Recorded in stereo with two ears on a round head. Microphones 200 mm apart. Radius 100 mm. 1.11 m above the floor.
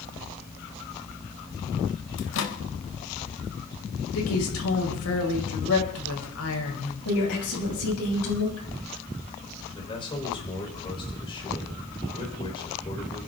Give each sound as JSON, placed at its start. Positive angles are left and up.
{"t": 2.2, "sound": "a microwave", "side_deg": 60, "distance_m": 2.0}
{"t": 4.1, "sound": "a woman speaking", "side_deg": 75, "distance_m": 5.5}
{"t": 7.0, "sound": "a woman speaking", "side_deg": 75, "distance_m": 7.5}
{"t": 9.7, "sound": "a man speaking", "side_deg": 20, "distance_m": 4.5}